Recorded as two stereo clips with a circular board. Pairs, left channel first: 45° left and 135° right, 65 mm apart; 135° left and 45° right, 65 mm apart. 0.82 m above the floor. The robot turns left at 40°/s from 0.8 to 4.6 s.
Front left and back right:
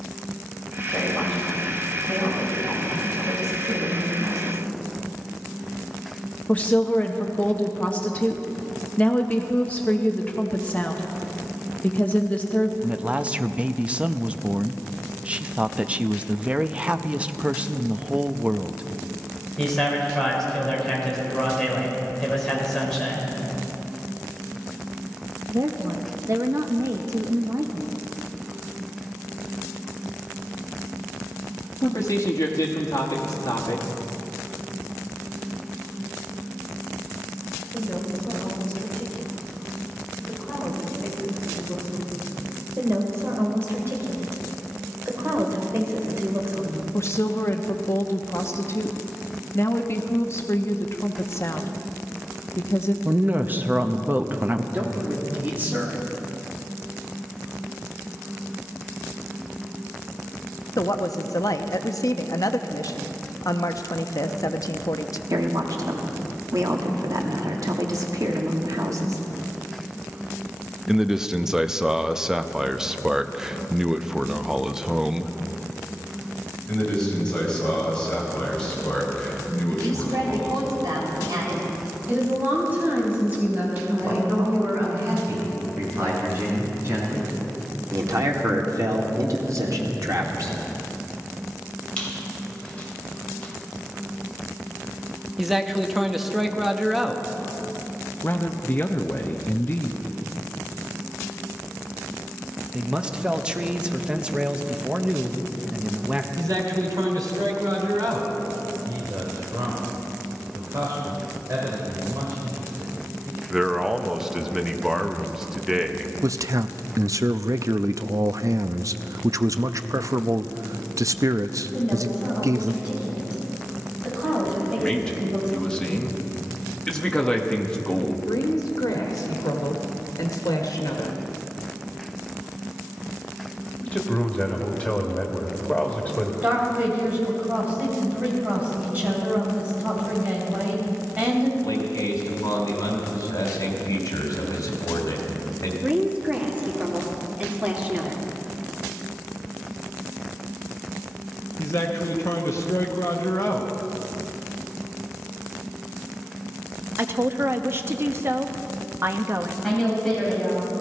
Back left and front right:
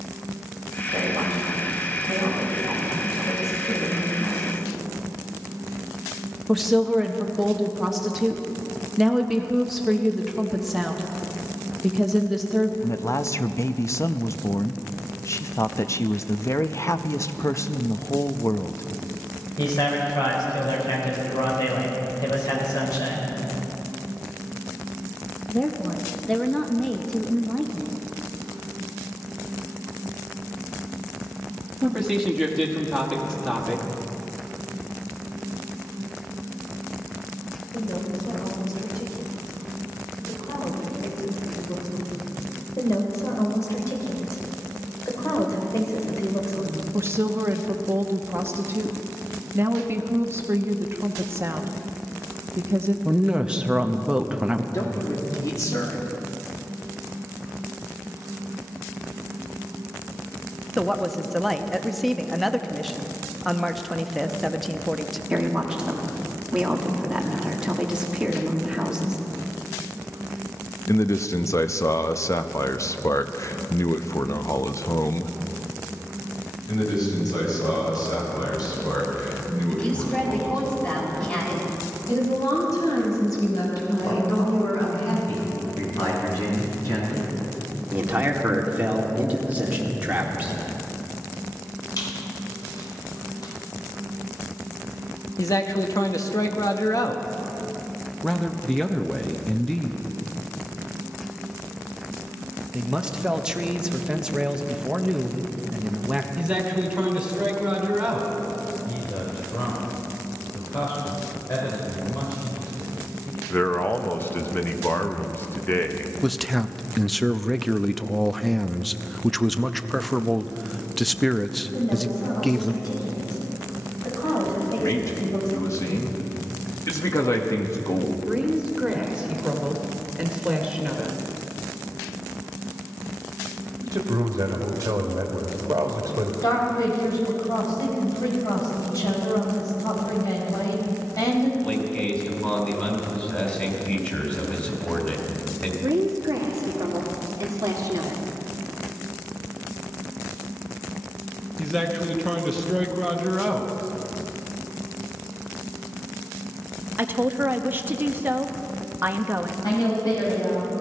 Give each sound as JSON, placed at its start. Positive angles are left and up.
{"t": 0.9, "sound": "a woman speaking", "azimuth_deg": -25, "distance_m": 4.5}
{"t": 6.5, "sound": "a woman speaking", "azimuth_deg": 30, "distance_m": 0.9}
{"t": 12.8, "sound": "a man speaking", "azimuth_deg": 160, "distance_m": 0.5}
{"t": 19.6, "sound": "a man speaking", "azimuth_deg": 125, "distance_m": 4.0}
{"t": 25.5, "sound": "a woman speaking", "azimuth_deg": -145, "distance_m": 0.8}
{"t": 31.8, "sound": "a man speaking", "azimuth_deg": 50, "distance_m": 1.6}
{"t": 37.7, "sound": "a woman speaking", "azimuth_deg": 115, "distance_m": 4.0}
{"t": 42.8, "sound": "a woman speaking", "azimuth_deg": 175, "distance_m": 3.0}
{"t": 46.9, "sound": "a woman speaking", "azimuth_deg": 0, "distance_m": 0.8}
{"t": 53.0, "sound": "a woman speaking", "azimuth_deg": -110, "distance_m": 0.7}
{"t": 54.7, "sound": "a man speaking", "azimuth_deg": 165, "distance_m": 2.0}
{"t": 60.8, "sound": "a woman speaking", "azimuth_deg": 45, "distance_m": 0.8}
{"t": 65.3, "sound": "a woman speaking", "azimuth_deg": -120, "distance_m": 1.8}
{"t": 70.9, "sound": "a man speaking", "azimuth_deg": 145, "distance_m": 0.6}
{"t": 76.7, "sound": "a man speaking", "azimuth_deg": 120, "distance_m": 4.5}
{"t": 79.7, "sound": "a woman speaking", "azimuth_deg": -155, "distance_m": 4.5}
{"t": 82.1, "sound": "a woman speaking", "azimuth_deg": 160, "distance_m": 5.0}
{"t": 83.9, "sound": "a man speaking", "azimuth_deg": 175, "distance_m": 6.5}
{"t": 87.9, "sound": "a man speaking", "azimuth_deg": -110, "distance_m": 2.0}
{"t": 92.0, "sound": "a squeak", "azimuth_deg": 115, "distance_m": 3.0}
{"t": 95.4, "sound": "a man speaking", "azimuth_deg": 140, "distance_m": 1.0}
{"t": 98.2, "sound": "a man speaking", "azimuth_deg": 55, "distance_m": 0.6}
{"t": 102.7, "sound": "a man speaking", "azimuth_deg": -95, "distance_m": 0.9}
{"t": 106.4, "sound": "a man speaking", "azimuth_deg": -120, "distance_m": 3.0}
{"t": 108.9, "sound": "a man speaking", "azimuth_deg": 180, "distance_m": 2.5}
{"t": 113.5, "sound": "a man speaking", "azimuth_deg": 150, "distance_m": 0.8}
{"t": 116.2, "sound": "a man speaking", "azimuth_deg": -135, "distance_m": 0.5}
{"t": 121.7, "sound": "a woman speaking", "azimuth_deg": 155, "distance_m": 6.0}
{"t": 124.8, "sound": "a man speaking", "azimuth_deg": 120, "distance_m": 1.5}
{"t": 128.3, "sound": "a woman speaking", "azimuth_deg": 40, "distance_m": 1.7}
{"t": 133.8, "sound": "a man speaking", "azimuth_deg": -30, "distance_m": 1.6}
{"t": 136.4, "sound": "a man speaking", "azimuth_deg": 160, "distance_m": 4.5}
{"t": 141.6, "sound": "a man speaking", "azimuth_deg": 70, "distance_m": 3.5}
{"t": 145.8, "sound": "a woman speaking", "azimuth_deg": -65, "distance_m": 1.8}
{"t": 151.6, "sound": "a man speaking", "azimuth_deg": 45, "distance_m": 1.1}
{"t": 157.0, "sound": "a woman speaking", "azimuth_deg": -95, "distance_m": 0.8}
{"t": 159.6, "sound": "a woman speaking", "azimuth_deg": 130, "distance_m": 5.0}